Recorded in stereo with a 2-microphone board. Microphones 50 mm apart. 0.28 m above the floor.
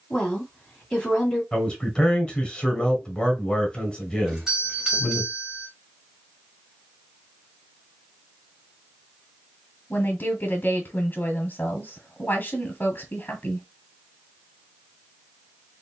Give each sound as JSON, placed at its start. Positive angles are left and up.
{"t": 0.1, "sound": "a woman speaking", "side_deg": 20, "distance_m": 1.7}
{"t": 1.5, "sound": "a man speaking", "side_deg": 15, "distance_m": 1.5}
{"t": 4.3, "sound": "a doorbell", "side_deg": -15, "distance_m": 2.5}
{"t": 9.9, "sound": "a woman speaking", "side_deg": 30, "distance_m": 1.1}